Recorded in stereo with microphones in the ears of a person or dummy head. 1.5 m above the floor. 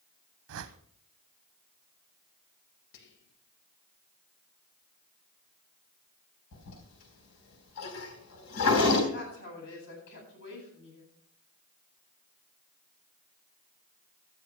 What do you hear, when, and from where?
0.5 s a whoosh: 70° right (ahead or behind), 0.9 m
2.9 s whispering: 60° left (ahead or behind), 1.7 m
6.5 s a toilet flushing: 75° left (ahead or behind), 4 m
9.1 s a woman speaking: 65° left (ahead or behind), 8.5 m